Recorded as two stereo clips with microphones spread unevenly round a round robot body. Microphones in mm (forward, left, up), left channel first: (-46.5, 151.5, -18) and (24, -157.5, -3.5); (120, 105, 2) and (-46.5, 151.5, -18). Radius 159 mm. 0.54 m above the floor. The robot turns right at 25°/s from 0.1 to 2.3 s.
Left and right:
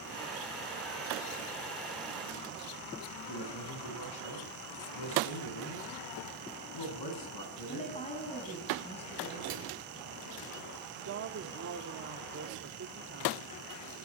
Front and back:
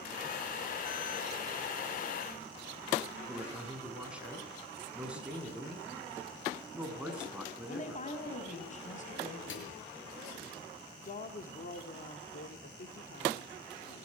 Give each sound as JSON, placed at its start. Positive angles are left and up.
{"t": 3.3, "sound": "a man speaking", "azimuth_deg": 80, "distance_m": 6.5}
{"t": 7.7, "sound": "a woman speaking", "azimuth_deg": 30, "distance_m": 4.0}
{"t": 9.5, "sound": "a microwave", "azimuth_deg": -20, "distance_m": 6.5}
{"t": 11.0, "sound": "a woman speaking", "azimuth_deg": -45, "distance_m": 1.4}